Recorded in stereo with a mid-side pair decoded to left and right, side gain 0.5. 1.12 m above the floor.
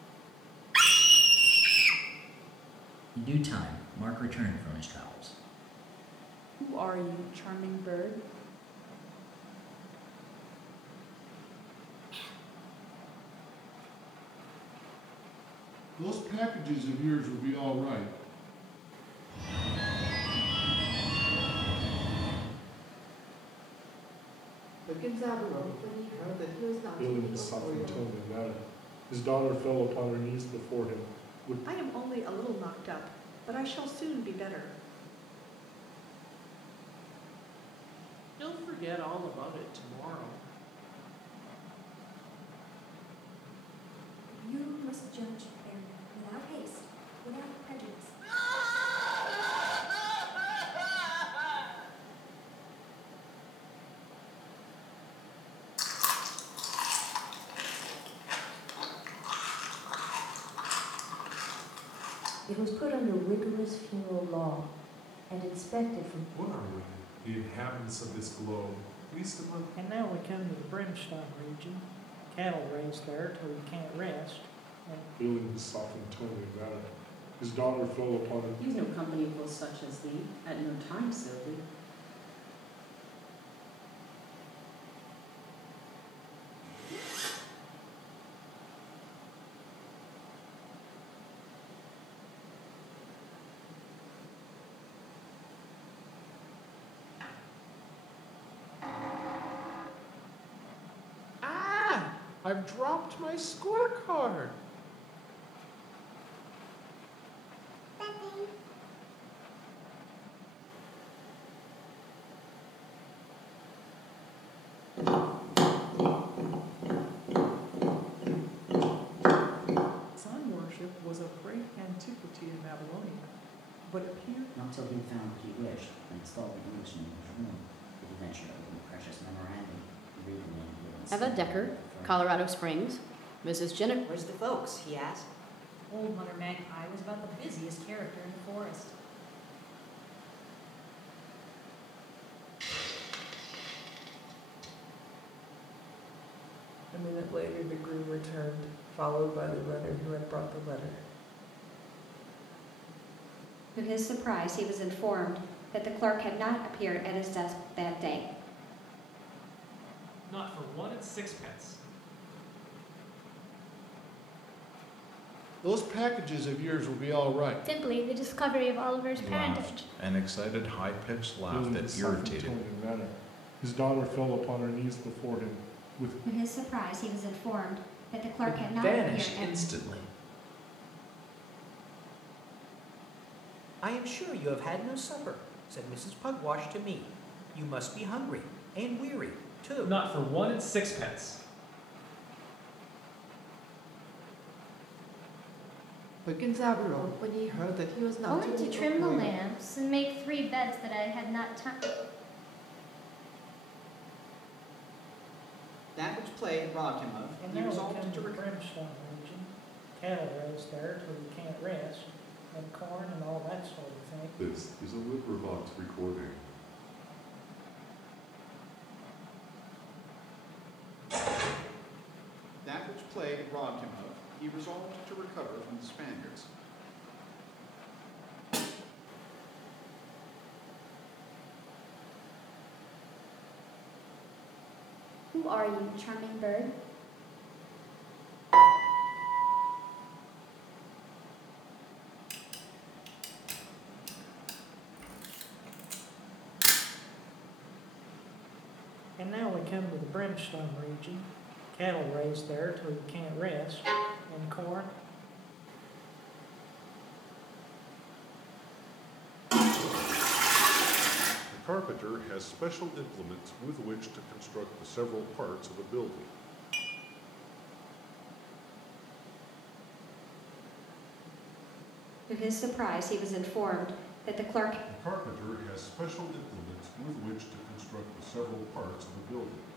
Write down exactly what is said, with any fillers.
In due time, Mark returned from his travels. Who are you, charming bird? Those packages of yours will be all right. Billy was softly told him that his daughter fell upon her knees before him. With I am only a little knocked up, but I shall soon be better. You'll forget all about it tomorrow. You must judge fairly, without haste, without prejudice. It was put under rigorous funeral law and inspected from... What are we, the inhabitants of this globe, least of them? And now we come to the Brimstone region. Cattle raised there till you can't rest. And Billy was softened totally about it. His daughter fell upon him. You've no company for such as thee, at no time, Sylvie. I've dropped my scorecard. Sun worship was of great antiquity in Babylonia, but appeared not till he found what he wished and installed the English name in his room. He ventured over the precious memorandum. Eva Decker, Colorado Springs. Missus Jennifer. Where's the folks? He asked. Old Mother Magpie was about the busiest character in the forest. A minute later, the groom returned, followed by the runner who had brought the letter. To his surprise, he was informed that the clerk had not appeared at his desk that day. Not for one and sixpence. Those packages of yours will be all right. Simply the discovery of Oliver's parentage. An excited, high-pitched laugh that irritated him. His daughter fell upon her knees before him. With to his surprise, he was informed that the clerk had not vanished instantly. I am sure you have had no supper, said Missus Pugwash to me. You must be hungry and weary, too. Not for one and sixpence. But Gonzaburo, when he heard that he was not only to trim the lamps and make three beds that I had not time. That which play robbed him of, and he resolved to recover. Brimstone region, cattle raised there till you can't rest, and corn and all that sort of thing. This is a LibriVox recording. That which plague robbed him of, he resolved to recover from the Spaniards. Who are you, charming bird? And now we come to the Brimstone region. Cattle raised there till you can't rest, and corn. The carpenter has special implements with which to construct the several parts of a building. To his surprise, he was informed that the clerk... The carpenter has special implements with which to construct the several parts of a building.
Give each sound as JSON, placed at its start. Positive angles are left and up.
{"t": 0.7, "sound": "a scream", "azimuth_deg": -30, "distance_m": 0.6}
{"t": 3.1, "sound": "a man speaking", "azimuth_deg": -30, "distance_m": 1.2}
{"t": 6.6, "sound": "a woman speaking", "azimuth_deg": -60, "distance_m": 0.5}
{"t": 12.1, "sound": "whispering", "azimuth_deg": -40, "distance_m": 0.6}
{"t": 16.0, "sound": "a man speaking", "azimuth_deg": -30, "distance_m": 1.2}
{"t": 19.3, "sound": "a phone ringing", "azimuth_deg": -25, "distance_m": 0.9}
{"t": 24.9, "sound": "a woman speaking", "azimuth_deg": -60, "distance_m": 0.9}
{"t": 27.0, "sound": "a man speaking", "azimuth_deg": -65, "distance_m": 0.9}
{"t": 31.6, "sound": "a woman speaking", "azimuth_deg": -50, "distance_m": 0.8}
{"t": 38.4, "sound": "a woman speaking", "azimuth_deg": -60, "distance_m": 0.6}
{"t": 44.3, "sound": "a woman speaking", "azimuth_deg": -60, "distance_m": 1.1}
{"t": 48.2, "sound": "crying", "azimuth_deg": -50, "distance_m": 1.0}
{"t": 55.8, "sound": "chewing", "azimuth_deg": 70, "distance_m": 0.6}
{"t": 62.5, "sound": "a woman speaking", "azimuth_deg": -45, "distance_m": 1.0}
{"t": 66.3, "sound": "a man speaking", "azimuth_deg": -60, "distance_m": 1.1}
{"t": 69.8, "sound": "a man speaking", "azimuth_deg": -55, "distance_m": 0.6}
{"t": 75.2, "sound": "a man speaking", "azimuth_deg": -65, "distance_m": 0.8}
{"t": 78.6, "sound": "a woman speaking", "azimuth_deg": -60, "distance_m": 0.7}
{"t": 86.6, "sound": "a zipper", "azimuth_deg": -55, "distance_m": 0.8}
{"t": 97.2, "sound": "a squeak", "azimuth_deg": -20, "distance_m": 0.8}
{"t": 101.4, "sound": "a woman speaking", "azimuth_deg": -15, "distance_m": 0.5}
{"t": 108.0, "sound": "a child speaking", "azimuth_deg": -25, "distance_m": 0.6}
{"t": 115.0, "sound": "tapping", "azimuth_deg": -50, "distance_m": 0.9}
{"t": 120.2, "sound": "a woman speaking", "azimuth_deg": -55, "distance_m": 0.7}
{"t": 124.5, "sound": "a man speaking", "azimuth_deg": -70, "distance_m": 0.7}
{"t": 131.1, "sound": "a woman speaking", "azimuth_deg": -35, "distance_m": 0.5}
{"t": 134.1, "sound": "a man speaking", "azimuth_deg": -45, "distance_m": 0.8}
{"t": 135.9, "sound": "a woman speaking", "azimuth_deg": -40, "distance_m": 1.0}
{"t": 142.6, "sound": "a hiss", "azimuth_deg": -35, "distance_m": 0.8}
{"t": 146.9, "sound": "a woman speaking", "azimuth_deg": -35, "distance_m": 0.8}
{"t": 153.8, "sound": "a woman speaking", "azimuth_deg": -60, "distance_m": 0.8}
{"t": 160.3, "sound": "a man speaking", "azimuth_deg": -30, "distance_m": 1.0}
{"t": 165.6, "sound": "a man speaking", "azimuth_deg": -25, "distance_m": 0.6}
{"t": 167.7, "sound": "a woman speaking", "azimuth_deg": -15, "distance_m": 0.6}
{"t": 169.2, "sound": "a man speaking", "azimuth_deg": -25, "distance_m": 0.6}
{"t": 171.5, "sound": "a man speaking", "azimuth_deg": -15, "distance_m": 0.7}
{"t": 176.2, "sound": "a woman speaking", "azimuth_deg": -30, "distance_m": 1.2}
{"t": 178.4, "sound": "a woman speaking", "azimuth_deg": -50, "distance_m": 1.0}
{"t": 183.8, "sound": "a man speaking", "azimuth_deg": -30, "distance_m": 0.7}
{"t": 189.8, "sound": "a man speaking", "azimuth_deg": -20, "distance_m": 0.7}
{"t": 196.2, "sound": "a woman speaking", "azimuth_deg": -60, "distance_m": 0.6}
{"t": 198.3, "sound": "a woman speaking", "azimuth_deg": -20, "distance_m": 0.9}
{"t": 201.8, "sound": "a cowbell", "azimuth_deg": -30, "distance_m": 1.0}
{"t": 206.0, "sound": "a man speaking", "azimuth_deg": -50, "distance_m": 0.8}
{"t": 207.4, "sound": "a man speaking", "azimuth_deg": -50, "distance_m": 1.0}
{"t": 214.4, "sound": "a man speaking", "azimuth_deg": -60, "distance_m": 0.8}
{"t": 221.1, "sound": "tearing paper", "azimuth_deg": -60, "distance_m": 1.0}
{"t": 222.7, "sound": "a man speaking", "azimuth_deg": -50, "distance_m": 0.8}
{"t": 228.5, "sound": "a snare drum", "azimuth_deg": -45, "distance_m": 1.2}
{"t": 235.3, "sound": "a woman speaking", "azimuth_deg": -65, "distance_m": 0.8}
{"t": 238.5, "sound": "a piano", "azimuth_deg": -50, "distance_m": 0.8}
{"t": 242.3, "sound": "a camera shutter", "azimuth_deg": -55, "distance_m": 0.8}
{"t": 249.2, "sound": "a man speaking", "azimuth_deg": -45, "distance_m": 0.7}
{"t": 253.8, "sound": "a violin", "azimuth_deg": -40, "distance_m": 0.6}
{"t": 259.5, "sound": "a toilet flushing", "azimuth_deg": -65, "distance_m": 0.7}
{"t": 261.5, "sound": "a man speaking", "azimuth_deg": -25, "distance_m": 0.5}
{"t": 266.7, "sound": "dishes clattering", "azimuth_deg": -60, "distance_m": 0.7}
{"t": 272.3, "sound": "a woman speaking", "azimuth_deg": -50, "distance_m": 0.9}
{"t": 274.9, "sound": "a man speaking", "azimuth_deg": -35, "distance_m": 1.2}